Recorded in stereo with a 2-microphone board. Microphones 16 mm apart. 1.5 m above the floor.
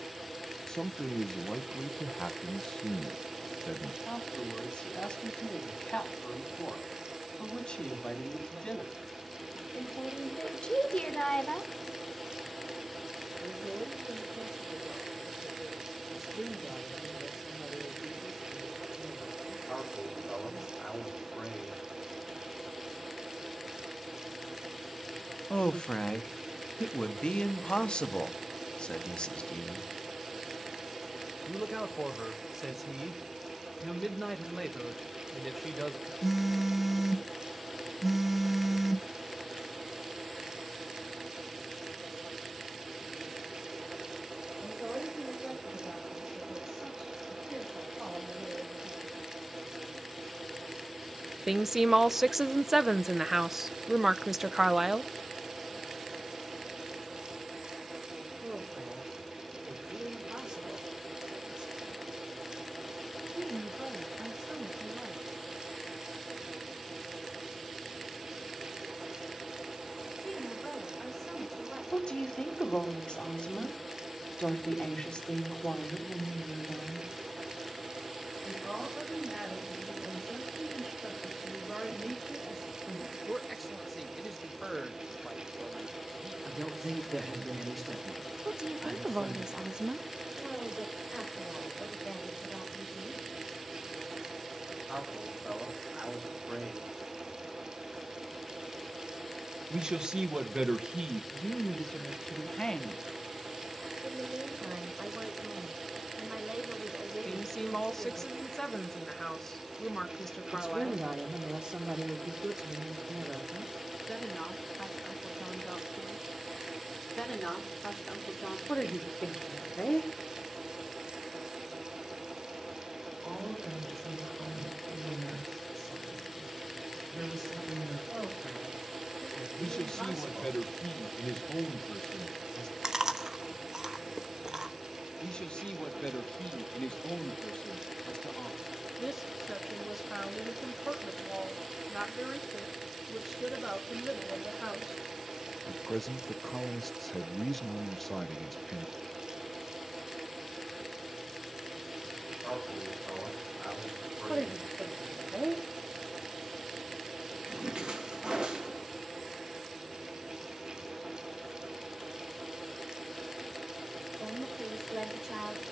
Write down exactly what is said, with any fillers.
Something is likely to happen soon, said Nick. Afterwards, he asked me to make a cap for him for him, for which he invited me to dinner. Including blue cheese, dear Diva. Powerful development, I was afraid. Oh, Frag, it would be impossible, said Missus Dean. You look out for her, says he. No midnight and later, and if she does... Things seem all sixes and sevens in the house, remarked Mister Carlyle. What do you think of all this, Ozma? Dorothy anxiously inquired when he were done. In all other matters, you will justly instructed to regard nature as supreme. Your Excellency, it is the bird, replied Flora. I don't think there has been any stepping. What do you think of all this, Ozma? Well, but after all, what advantage would that be to you? Powerful fellow, I was afraid. We shall see what better he, you deserve to be hanged. In the meantime, I work home, and my labor was awaiting. Things seem all sixes and sevens in the house, remarked Mister Carlyle. It's really not, unless somebody would be good to me in care of her. Is that enough? asked Uncle John doubtfully. Is that enough? asked Uncle John. What are you thinking of, eh? All of them seem calm and relaxed. There was something that felt bad. We shall see what better he, in his own person, we shall see what better he, in his own person, has to offer. This section was found in a compartment wall, not very thick, which stood about the middle of the house. At present, the colonists had reason on their side against Pinocchio. What are you thinking, eh? Then the priest led the child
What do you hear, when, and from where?
0.7 s a man speaking: 40° left (ahead or behind), 0.7 m
4.0 s a man speaking: 80° left, 2.5 m
9.6 s a woman speaking: 75° left (ahead or behind), 1.7 m
13.4 s a woman speaking: 45° right (ahead or behind), 4 m
16.1 s a woman speaking: 10° right (ahead or behind), 3.5 m
19.7 s a man speaking: 20° left (ahead or behind), 4.5 m
25.5 s a man speaking: 90° left, 1.0 m
31.5 s a man speaking: 5° right (ahead or behind), 1.3 m
36.2 s a phone buzzing: 10° right (ahead or behind), 0.6 m
44.6 s a woman speaking: 30° right (ahead or behind), 6.5 m
51.5 s a woman speaking: 20° right (ahead or behind), 0.5 m
58.4 s a man speaking: 65° right (ahead or behind), 3.5 m
63.3 s a woman speaking: 45° right (ahead or behind), 2 m
70.2 s a woman speaking: 5° left (ahead or behind), 5 m
71.9 s a woman speaking: 85° left, 2.5 m
78.4 s a woman speaking: 15° right (ahead or behind), 7.5 m
83.3 s a man speaking: centre (ahead or behind), 1.8 m
86.5 s a man speaking: 5° right (ahead or behind), 2.5 m
88.5 s a woman speaking: 50° right (ahead or behind), 0.5 m
90.3 s a woman speaking: centre (ahead or behind), 7 m
94.9 s a man speaking: 20° right (ahead or behind), 3 m
99.7 s a man speaking: 60° right (ahead or behind), 1.7 m
101.3 s a woman speaking: 50° left (ahead or behind), 1.2 m
104.0 s a woman speaking: 65° right (ahead or behind), 1.9 m
107.2 s a woman speaking: 25° left (ahead or behind), 1.5 m
110.5 s a woman speaking: 70° right (ahead or behind), 1.5 m
114.1 s a woman speaking: 20° left (ahead or behind), 2.0 m
117.2 s a woman speaking: 20° left (ahead or behind), 4 m
118.7 s a woman speaking: 80° left, 1.3 m
123.2 s a woman speaking: 15° right (ahead or behind), 5.5 m
128.1 s a man speaking: 30° right (ahead or behind), 7 m
129.6 s a man speaking: 45° left (ahead or behind), 1.8 m
132.8 s chewing: 40° right (ahead or behind), 1.0 m
135.2 s a man speaking: 75° left (ahead or behind), 1.1 m
139.0 s a woman speaking: 20° right (ahead or behind), 2.5 m
145.7 s a man speaking: 15° left (ahead or behind), 0.5 m
152.4 s a man speaking: 20° right (ahead or behind), 9 m
154.3 s a woman speaking: 20° right (ahead or behind), 2.5 m
157.5 s a splash: 70° right (ahead or behind), 2.5 m
164.2 s a woman speaking: 25° right (ahead or behind), 5 m